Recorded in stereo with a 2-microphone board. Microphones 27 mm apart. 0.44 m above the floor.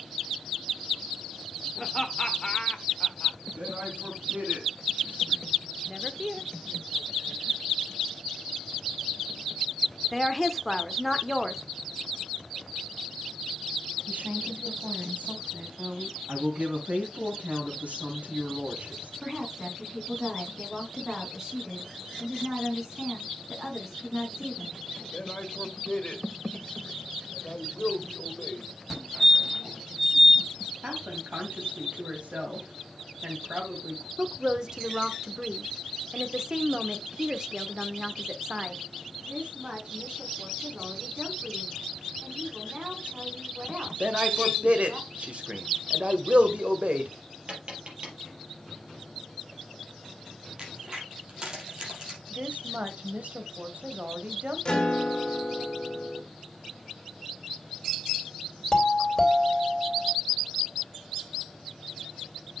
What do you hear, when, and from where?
1.8 s laughter: 10° left (ahead or behind), 1.4 m; by 3.4 s 50° left (ahead or behind), 1.8 m
3.6 s a man speaking: 70° right (ahead or behind), 4.5 m
5.8 s a woman speaking: 10° right (ahead or behind), 1.0 m
10.1 s a woman speaking: 5° left (ahead or behind), 0.8 m
14.1 s a woman speaking: 70° right (ahead or behind), 3 m
16.3 s a woman speaking: 75° right (ahead or behind), 4 m
19.2 s a woman speaking: 20° right (ahead or behind), 4.5 m
25.1 s a man speaking: 45° left (ahead or behind), 2 m
28.9 s a fire alarm: centre (ahead or behind), 4.5 m
30.8 s a woman speaking: 65° right (ahead or behind), 2.5 m
34.2 s a woman speaking: 25° right (ahead or behind), 1.1 m
39.2 s a woman speaking: 50° right (ahead or behind), 5.5 m
44.0 s a man speaking: 55° right (ahead or behind), 2 m
47.5 s tapping: 40° right (ahead or behind), 5 m
50.6 s a crack: 30° right (ahead or behind), 4 m
52.3 s a woman speaking: 60° right (ahead or behind), 1.7 m
54.6 s a guitar: 30° left (ahead or behind), 2.5 m
58.7 s a doorbell: 20° left (ahead or behind), 2.5 m